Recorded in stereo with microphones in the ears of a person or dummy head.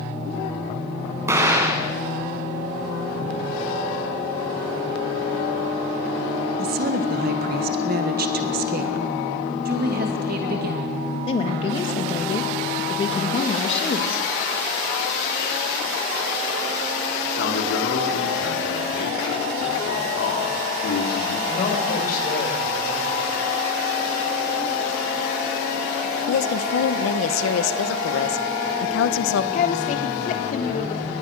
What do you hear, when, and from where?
1.3 s an explosion: 20° right (ahead or behind), 3 m
6.6 s a woman speaking: 55° right (ahead or behind), 1.5 m
9.7 s a woman speaking: 50° right (ahead or behind), 2.5 m
11.3 s a woman speaking: 35° left (ahead or behind), 1.8 m
17.4 s a man speaking: 85° left, 3.5 m
21.5 s a man speaking: 55° left (ahead or behind), 6.5 m
26.3 s a woman speaking: 75° left (ahead or behind), 1.4 m
29.5 s a woman speaking: 45° left (ahead or behind), 3 m